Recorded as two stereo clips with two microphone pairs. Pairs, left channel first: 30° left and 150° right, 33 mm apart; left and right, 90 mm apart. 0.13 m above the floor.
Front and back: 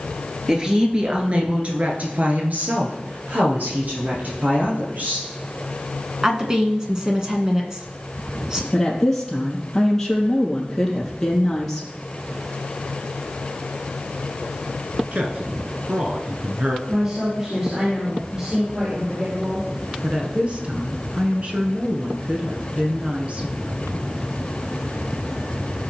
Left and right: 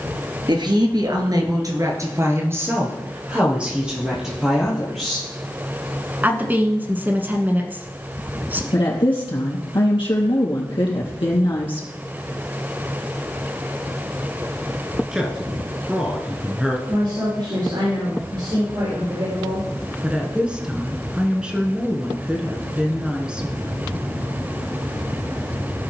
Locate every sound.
0.5 s a woman speaking: 90° right, 1.9 m; by 5.3 s straight behind, 3.5 m
6.2 s a woman speaking: 125° right, 1.4 m
8.7 s a woman speaking: 105° left, 3.5 m
15.1 s a man speaking: 170° right, 1.5 m
16.9 s a woman speaking: 100° right, 3.5 m
20.0 s a woman speaking: 160° right, 1.7 m